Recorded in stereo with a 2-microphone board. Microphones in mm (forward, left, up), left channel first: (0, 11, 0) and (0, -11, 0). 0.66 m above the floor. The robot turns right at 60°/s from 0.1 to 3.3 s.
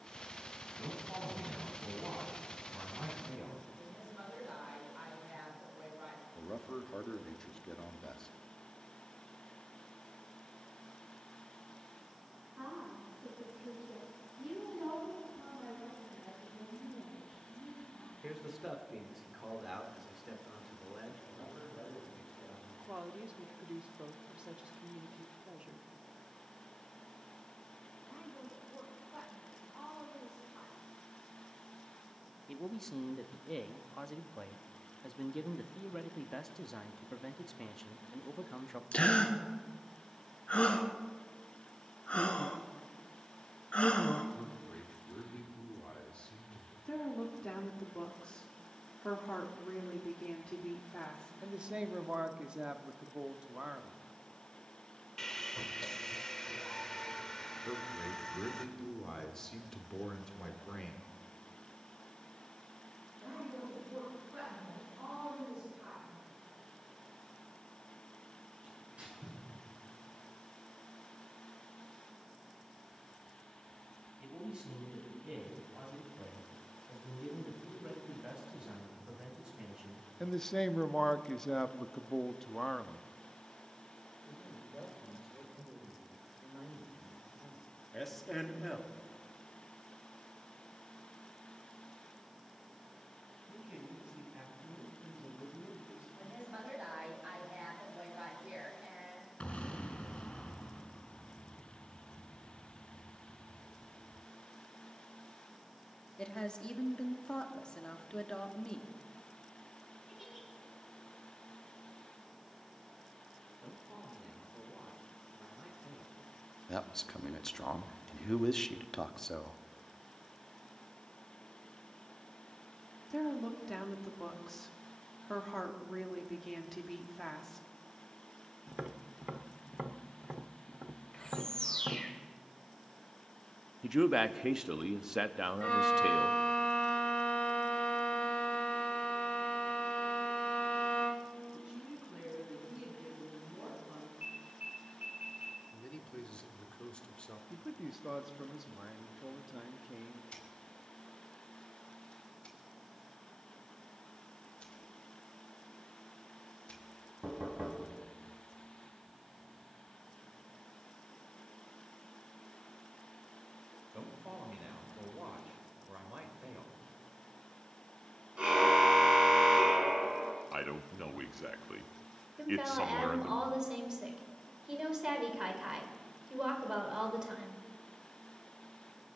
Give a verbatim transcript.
Don't follow me now. Or why? Or I might fail. When his mother died, I had the way right. The rougher, harder natures get on best. Ah, it is Patricia. You know how I was at the Here's the stuff, Phoenix, he called out as he stepped onto the ledge. Qualities which produce both for such as communicate pleasure. It will be seen that the A, positive play, has been given the theoretically best design to prevent expansion and overcome trouble. Sarah looked down at the books. Her heart really began to beat fast. And the same remark is applicable to Ireland. Her great, weirdly blue eyes seemed to bore into my brain. I don't work all this time. It will be seen that the A, positive play, has been given the theoretically best design to prevent expansion. And the same remark is applicable to Ireland. S N L. When his mother died, I had the boy right here, and it has even been thoughtless enough to adopt me. That was coming at strong. And who is she to talk so? Sarah looked down at the books. Her heart really began to beat fast. He drew back hastily and sat down on his tail. He put these thoughts from his mind until the time came. Don't follow me now, or watch, or I might fail. I don't know exactly. It's somewhere in the all the same sick. He no savvy Kai Kai. He walk about all the time.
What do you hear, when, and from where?
0.8 s a man speaking: straight behind, 4 m; by 3.6 s 30° right, 4 m
3.8 s a woman speaking: 50° right (ahead or behind), 6.5 m
6.3 s a man speaking: 30° left (ahead or behind), 1.0 m
12.6 s a woman speaking: 75° right (ahead or behind), 7.5 m
15.2 s a woman speaking: 60° right (ahead or behind), 7 m
18.2 s a man speaking: 10° right (ahead or behind), 2 m
21.2 s a man speaking: 80° right, 8 m
22.8 s a woman speaking: 55° right (ahead or behind), 1.0 m
28.0 s a woman speaking: 15° right (ahead or behind), 2.5 m
32.5 s a man speaking: 20° left (ahead or behind), 0.7 m
38.9 s a gasp: 75° left (ahead or behind), 1.7 m
44.4 s a man speaking: 60° left (ahead or behind), 1.7 m
46.9 s a woman speaking: 55° left (ahead or behind), 1.3 m
51.4 s a man speaking: 50° right (ahead or behind), 0.9 m
55.2 s sawing: 25° left (ahead or behind), 1.1 m
57.6 s a man speaking: 25° left (ahead or behind), 1.4 m
63.2 s a woman speaking: 85° right, 8.5 m
68.6 s tearing paper: 75° right (ahead or behind), 9 m
74.2 s a man speaking: 45° right (ahead or behind), 5 m
80.2 s a man speaking: 20° left (ahead or behind), 0.6 m
84.3 s a man speaking: 25° right (ahead or behind), 2.5 m
87.9 s a man speaking: 10° left (ahead or behind), 1.5 m
93.5 s a man speaking: 60° right (ahead or behind), 4 m
96.2 s a woman speaking: 70° right (ahead or behind), 5 m
99.4 s an explosion: 85° left, 4 m
106.2 s a woman speaking: 45° left (ahead or behind), 1.3 m
110.1 s a giggle: 15° right (ahead or behind), 6 m
113.6 s a man speaking: 20° right (ahead or behind), 2 m
116.7 s a man speaking: 25° left (ahead or behind), 0.7 m
123.1 s a woman speaking: 10° left (ahead or behind), 1.4 m
128.7 s tapping: 80° right, 0.7 m
131.1 s a bird: 35° left (ahead or behind), 2 m
133.8 s a man speaking: 25° right (ahead or behind), 0.5 m
135.6 s a violin: 80° left, 3 m
141.5 s a woman speaking: 75° right (ahead or behind), 7 m
144.2 s an alarm: 70° right (ahead or behind), 4 m
145.7 s a man speaking: 50° left (ahead or behind), 1.3 m
147.5 s a man speaking: 15° right (ahead or behind), 0.7 m
150.3 s scissors: 55° left (ahead or behind), 2.5 m
157.2 s knocking: 80° right, 3.5 m
163.9 s a man speaking: 70° right (ahead or behind), 2.5 m
168.4 s a car horn: 65° right (ahead or behind), 4.5 m
170.5 s a man speaking: 10° right (ahead or behind), 0.7 m
172.4 s a woman speaking: 30° right (ahead or behind), 2.5 m